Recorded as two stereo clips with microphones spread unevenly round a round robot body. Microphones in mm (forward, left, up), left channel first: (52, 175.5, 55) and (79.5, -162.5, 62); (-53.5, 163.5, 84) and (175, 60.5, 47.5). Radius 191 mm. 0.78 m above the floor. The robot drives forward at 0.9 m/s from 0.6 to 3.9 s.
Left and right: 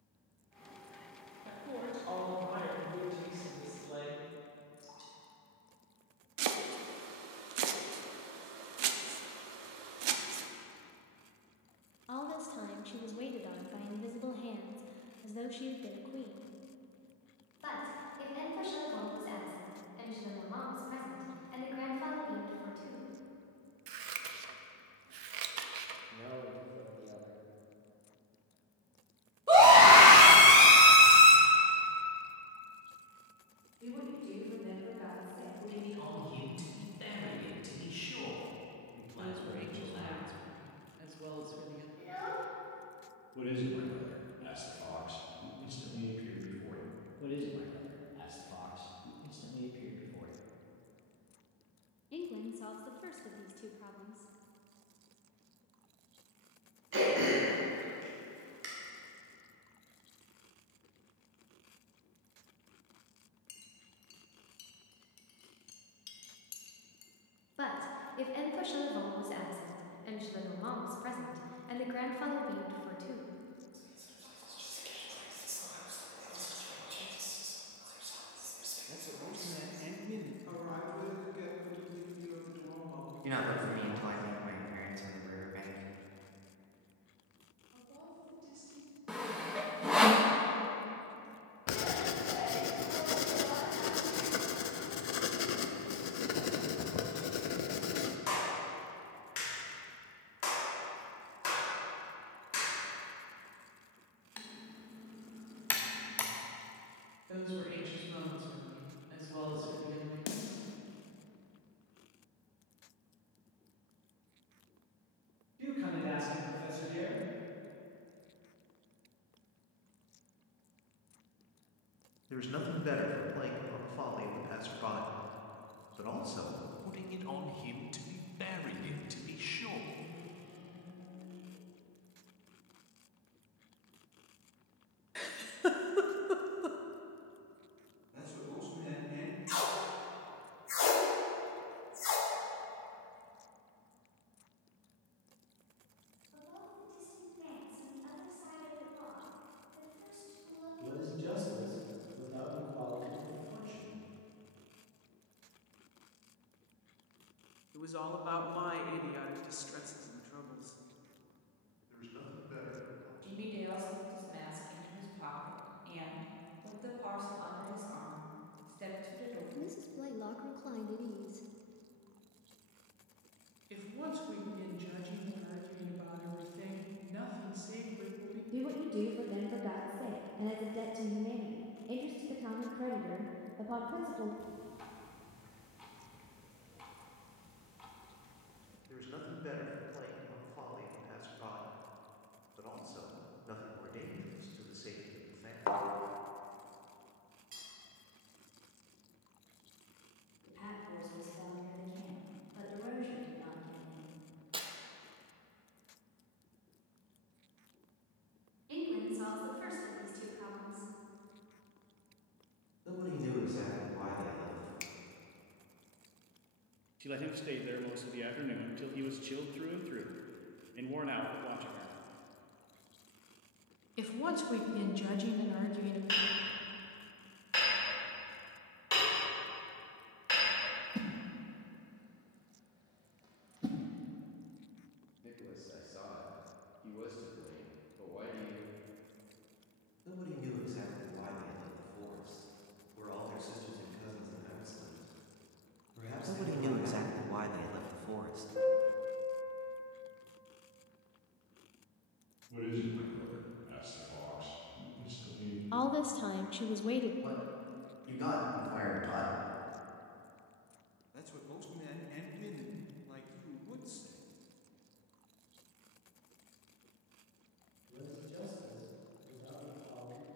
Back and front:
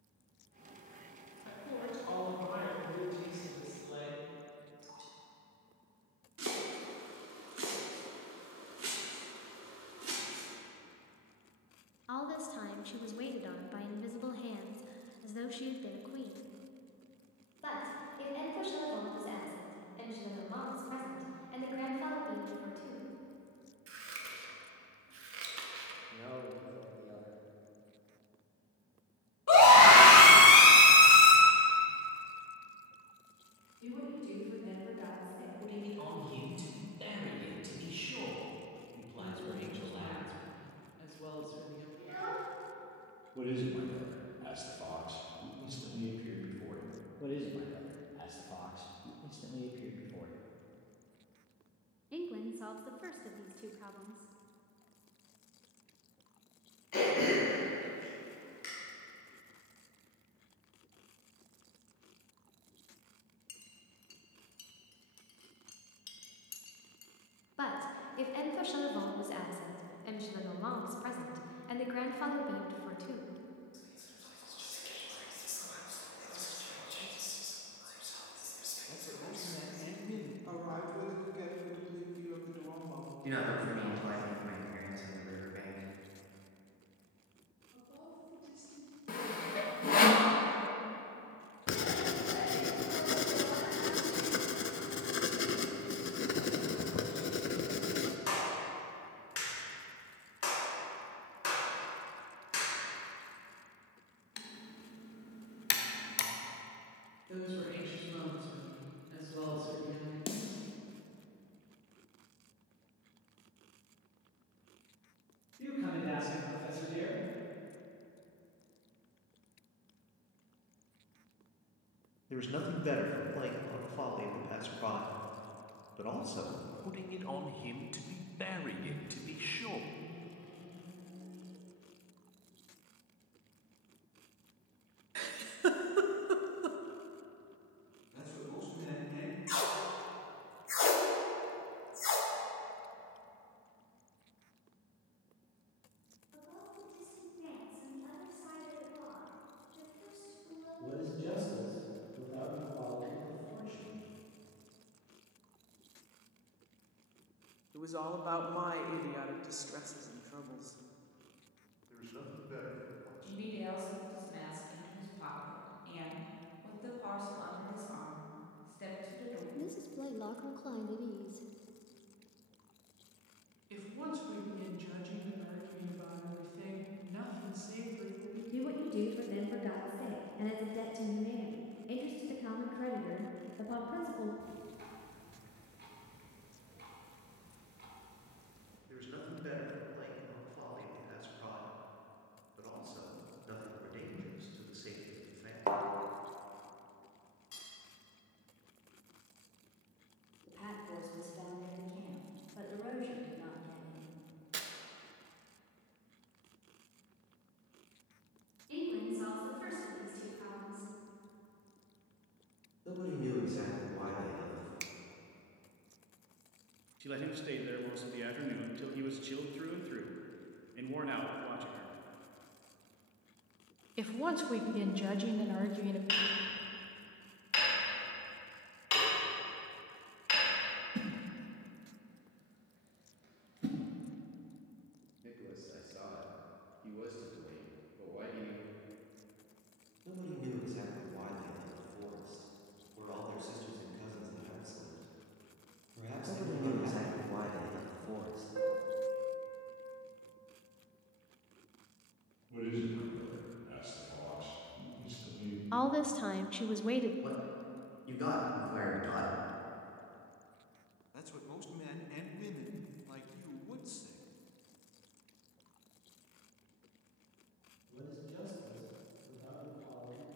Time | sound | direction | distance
1.4 | a woman speaking | 160° right | 1.1 m
4.8 | dripping | 20° left | 3 m
6.4 | chopping | 80° right | 0.5 m
12.1 | a woman speaking | 155° left | 0.7 m
17.6 | a woman speaking | 85° left | 3 m
23.9 | scissors | 60° right | 0.6 m
26.1 | a man speaking | 50° right | 1.0 m
29.5 | a scream | 165° right | 1.6 m
33.8 | a woman speaking | straight behind | 2.5 m
35.6 | a man speaking | 45° left | 3 m
39.2 | a woman speaking | 140° right | 1.0 m
42.0 | a child speaking | 10° left | 3 m
43.4 | a man speaking | 45° left | 2.5 m
47.2 | a man speaking | 75° left | 1.0 m
52.1 | a woman speaking | 40° left | 0.6 m
56.9 | throat clearing | 140° right | 1.4 m
63.5 | a clink | 115° left | 0.9 m
67.6 | a woman speaking | 145° left | 1.1 m
73.7 | whispering | 160° right | 1.2 m
78.9 | a man speaking | 140° right | 0.8 m
80.4 | a woman speaking | 50° left | 2.5 m
83.2 | a man speaking | 65° right | 1.4 m
87.7 | a woman speaking | 105° right | 2 m
89.1 | sawing | 175° right | 0.7 m
91.7 | writing | 110° left | 0.6 m
98.3 | a clap | 130° left | 1.9 m
104.4 | typing on a keyboard | 170° left | 0.7 m
107.3 | a woman speaking | 90° right | 2 m
110.3 | a snare drum | 85° left | 0.8 m
115.6 | a man speaking | 120° right | 2.5 m
122.3 | a man speaking | 90° left | 1.1 m
126.8 | a man speaking | 70° left | 1.0 m
128.8 | a microwave | 170° left | 3 m
135.2 | a giggle | 5° left | 0.5 m
138.1 | a man speaking | 150° right | 3 m
139.5 | tape being pulled | 130° left | 1.1 m
146.3 | a woman speaking | 120° right | 2.5 m
150.8 | a man speaking | 135° right | 2 m
157.7 | a woman speaking | 50° left | 1.0 m
161.9 | a man speaking | 55° left | 3 m
163.2 | a woman speaking | 150° right | 1.5 m
169.6 | a woman speaking | 85° left | 0.6 m
173.7 | a woman speaking | 25° right | 1.5 m
178.5 | a woman speaking | 160° right | 0.5 m
184.4 | ticking | 5° left | 1.4 m
188.9 | a man speaking | 15° left | 2.0 m
195.7 | a thud | 40° left | 1.1 m
197.5 | cutlery clinking | 155° right | 1.4 m
200.5 | a woman speaking | 70° left | 3 m
204.5 | tearing paper | 10° right | 0.7 m
208.7 | a woman speaking | 65° right | 2.5 m
212.8 | a man speaking | 90° left | 2.5 m
214.8 | a finger snap | 25° left | 0.5 m
217.0 | a man speaking | 25° right | 0.7 m
224.0 | a woman speaking | 55° left | 1.1 m
226.1 | hammering | 175° left | 3 m
230.9 | a whoosh | 10° right | 1.2 m
235.2 | a man speaking | 25° left | 1.2 m
240.1 | a man speaking | 35° left | 2.5 m
246.3 | a man speaking | 85° right | 0.6 m
248.6 | a piano | 15° right | 2 m
252.5 | a man speaking | 40° right | 2.5 m
255.7 | a woman speaking | 50° left | 0.5 m
257.2 | a man speaking | 120° left | 2 m
261.1 | a man speaking | 150° left | 0.8 m
267.9 | a man speaking | 30° right | 3 m